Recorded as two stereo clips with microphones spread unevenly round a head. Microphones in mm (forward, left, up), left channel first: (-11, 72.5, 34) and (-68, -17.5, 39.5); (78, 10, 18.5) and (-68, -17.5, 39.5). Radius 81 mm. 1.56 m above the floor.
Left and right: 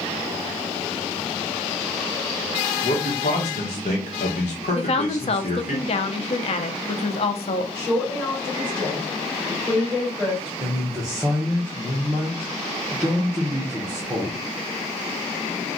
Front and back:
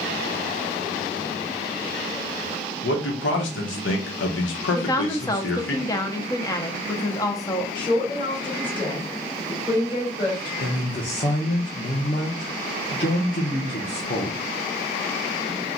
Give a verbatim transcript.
What do Protestants think of these perfectly They found themselves looking down into an attic, which was also, shortly after his death, the Queen gave birth. And in the silent moonlight, John Dolittle spoke.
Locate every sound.
2.8 s a man speaking: 15° left, 1.1 m
4.8 s a woman speaking: 85° left, 0.8 m
7.8 s a man speaking: 45° right, 3 m
10.6 s a man speaking: 50° right, 1.1 m